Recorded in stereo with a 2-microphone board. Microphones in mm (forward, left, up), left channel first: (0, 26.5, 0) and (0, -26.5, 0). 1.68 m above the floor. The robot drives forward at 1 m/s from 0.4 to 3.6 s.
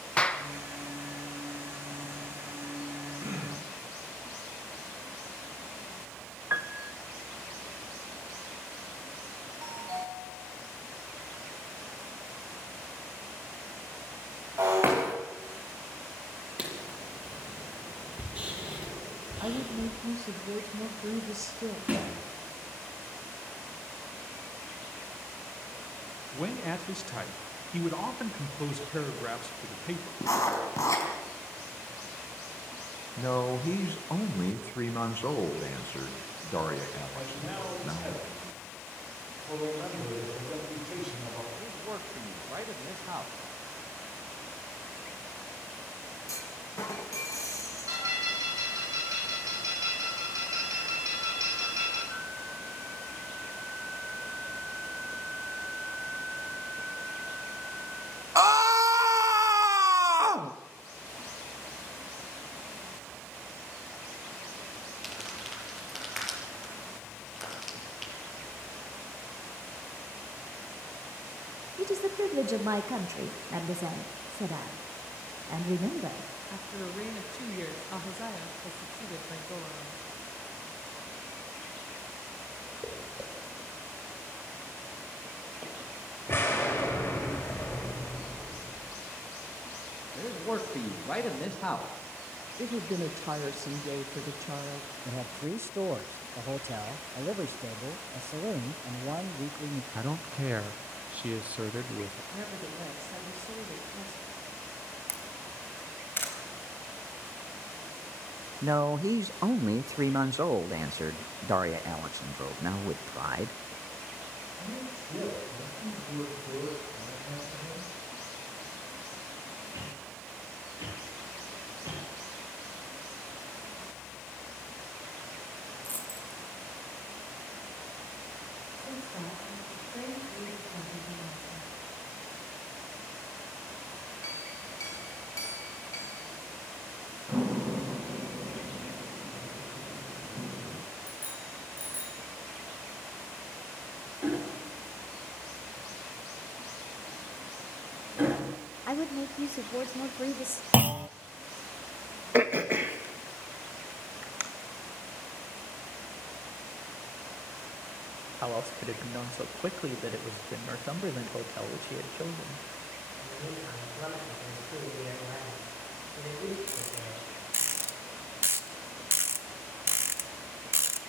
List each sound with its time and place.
0.2 s a clap: 20° left (ahead or behind), 1.4 m
3.2 s throat clearing: 80° right, 7 m; by 3.8 s 75° right (ahead or behind), 7 m
6.5 s a piano: 45° right (ahead or behind), 1.0 m
9.6 s a doorbell: 80° right, 9 m
14.6 s breaking glass: 60° right (ahead or behind), 6.5 m
16.6 s writing: 25° right (ahead or behind), 8 m
19.4 s a woman speaking: 75° right (ahead or behind), 2.5 m
21.9 s a thud: 25° right (ahead or behind), 8 m
26.3 s a man speaking: 10° left (ahead or behind), 1.9 m
30.2 s writing: 65° left (ahead or behind), 4.5 m
33.2 s a man speaking: 45° left (ahead or behind), 1.8 m
37.1 s a man speaking: 20° right (ahead or behind), 6.5 m
41.5 s a man speaking: 60° right (ahead or behind), 2.0 m
46.3 s a clunk: 75° left (ahead or behind), 3 m
47.9 s a bell: 85° right, 8.5 m
52.1 s a flute: 5° right (ahead or behind), 1.5 m
58.4 s a scream: 80° right, 1.2 m
65.0 s crumpling: 5° right (ahead or behind), 6 m
71.8 s a woman speaking: 75° right (ahead or behind), 1.5 m
76.5 s a woman speaking: 10° left (ahead or behind), 2 m
82.8 s footsteps: 20° right (ahead or behind), 3.5 m; by 87.0 s 55° right (ahead or behind), 5.5 m
86.3 s an explosion: 45° left (ahead or behind), 7.5 m
90.2 s a man speaking: 20° left (ahead or behind), 2 m
92.6 s a woman speaking: 75° right (ahead or behind), 1.4 m
95.0 s a man speaking: 50° right (ahead or behind), 0.7 m
99.9 s a man speaking: 30° right (ahead or behind), 0.8 m
102.3 s a woman speaking: 50° right (ahead or behind), 3 m
105.1 s a camera shutter: 40° left (ahead or behind), 3.5 m
108.6 s a man speaking: 80° right, 0.5 m
114.4 s a man speaking: 80° right, 6.5 m
119.7 s a whoosh: 80° right, 9 m
125.8 s a dropped coin: 30° left (ahead or behind), 3 m
128.8 s a woman speaking: 40° left (ahead or behind), 8 m
134.2 s a clink: 65° left (ahead or behind), 5 m
137.3 s a door slam: 45° right (ahead or behind), 9.5 m
141.1 s a bicycle bell: 35° right (ahead or behind), 5 m
144.2 s hammering: 35° right (ahead or behind), 1.6 m
148.9 s a woman speaking: 45° left (ahead or behind), 1.3 m
150.7 s a clunk: 30° right (ahead or behind), 0.5 m
152.3 s throat clearing: 40° right (ahead or behind), 1.7 m
158.4 s a man speaking: 50° right (ahead or behind), 1.4 m
163.2 s a man speaking: 45° right (ahead or behind), 7 m
166.7 s a rattle: 45° right (ahead or behind), 1.1 m